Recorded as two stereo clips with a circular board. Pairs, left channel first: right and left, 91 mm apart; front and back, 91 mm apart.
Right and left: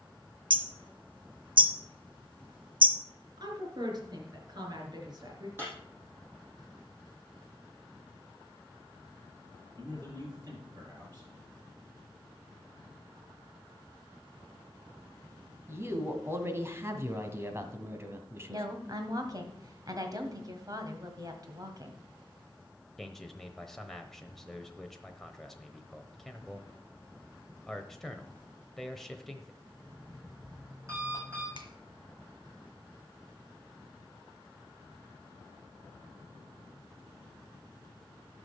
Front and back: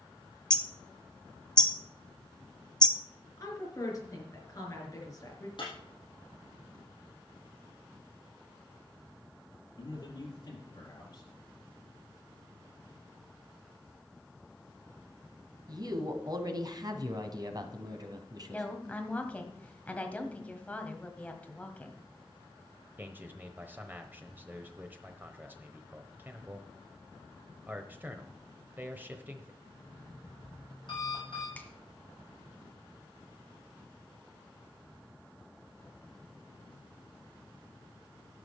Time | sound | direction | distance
0.5 | hammering | 80° left | 1.0 m
3.4 | a woman speaking | 50° left | 4 m
5.6 | breaking glass | 30° left | 7 m
9.8 | a man speaking | 40° left | 7 m
15.7 | a woman speaking | 150° left | 1.6 m
18.5 | a woman speaking | 70° left | 1.7 m
23.0 | a man speaking | 165° right | 0.9 m
29.6 | an alarm clock | 35° left | 7 m
31.6 | a finger snap | 75° left | 1.8 m